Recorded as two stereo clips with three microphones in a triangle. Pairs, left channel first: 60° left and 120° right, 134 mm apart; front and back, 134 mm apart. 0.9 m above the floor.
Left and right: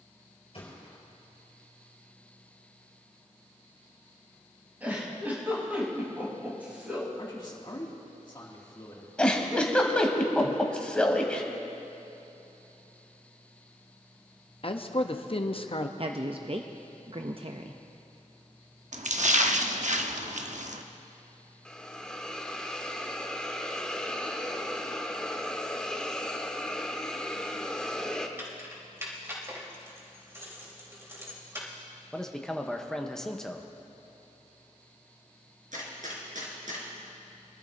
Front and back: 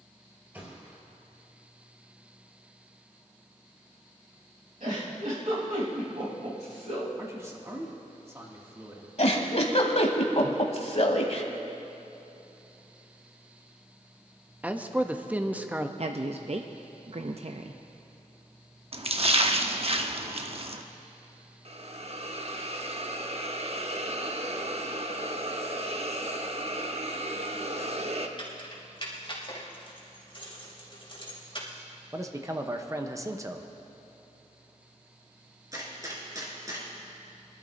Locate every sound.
0.5 s a thud: 110° left, 4.5 m
4.8 s a giggle: 165° left, 4 m
7.2 s a man speaking: 115° left, 2 m
9.2 s a giggle: 20° right, 1.2 m
14.6 s a man speaking: 100° left, 0.8 m
16.0 s a woman speaking: 155° right, 0.6 m
18.9 s a splash: 140° right, 0.7 m
21.6 s a hiss: 145° left, 0.8 m
28.4 s keys jangling: 50° right, 3 m
32.1 s a man speaking: 140° left, 0.8 m
35.7 s a gunshot: 115° right, 3 m